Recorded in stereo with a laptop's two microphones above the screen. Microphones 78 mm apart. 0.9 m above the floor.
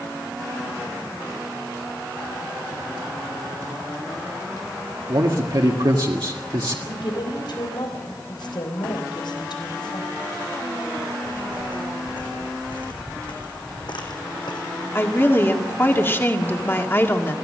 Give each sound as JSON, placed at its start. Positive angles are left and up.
{"t": 5.1, "sound": "a man speaking", "side_deg": -65, "distance_m": 1.9}
{"t": 6.9, "sound": "a woman speaking", "side_deg": 70, "distance_m": 4.0}
{"t": 11.0, "sound": "footsteps", "side_deg": 80, "distance_m": 5.0}
{"t": 14.9, "sound": "a woman speaking", "side_deg": 30, "distance_m": 1.9}